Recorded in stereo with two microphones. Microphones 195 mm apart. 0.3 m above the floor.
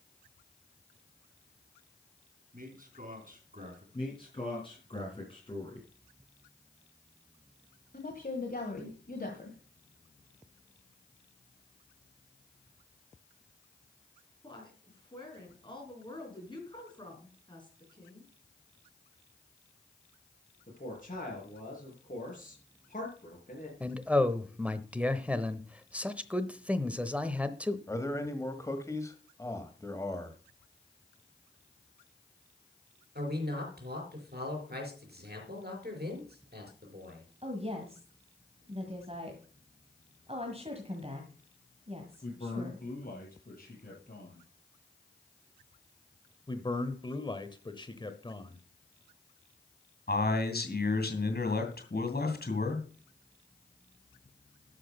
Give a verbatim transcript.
Meet Scott's graphic. Meet Scott's graphic story. I'm up here in the gallery. You duffer. Why, where in all the world did you come from? Asked the king. The poor child was, of course, heartbroken. And, and oh, my dear Helen, such good things as I had to... Are there any more cookies? Ah, there are. Are we not taught to follow Christ's example, Doctor Vince? Asked the boy. Oh, yes. That is, I... Oh, I'm sure to come back. Yes, We burned sure. blue lights, but she kept on. We burned blue lights, but she kept on. Eyes, ears, and intellect were left to her.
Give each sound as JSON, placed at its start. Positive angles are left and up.
{"t": 2.5, "sound": "a man speaking", "side_deg": -45, "distance_m": 3.5}
{"t": 3.9, "sound": "a man speaking", "side_deg": 25, "distance_m": 4.0}
{"t": 7.9, "sound": "a woman speaking", "side_deg": 50, "distance_m": 1.9}
{"t": 14.4, "sound": "a woman speaking", "side_deg": 25, "distance_m": 4.5}
{"t": 20.7, "sound": "a man speaking", "side_deg": 45, "distance_m": 6.5}
{"t": 23.8, "sound": "a man speaking", "side_deg": -5, "distance_m": 0.9}
{"t": 27.9, "sound": "a man speaking", "side_deg": 15, "distance_m": 1.6}
{"t": 33.1, "sound": "a man speaking", "side_deg": -55, "distance_m": 5.0}
{"t": 37.4, "sound": "a woman speaking", "side_deg": -30, "distance_m": 1.7}
{"t": 42.2, "sound": "a man speaking", "side_deg": 50, "distance_m": 7.0}
{"t": 46.5, "sound": "a man speaking", "side_deg": 25, "distance_m": 1.0}
{"t": 50.1, "sound": "a man speaking", "side_deg": 55, "distance_m": 2.5}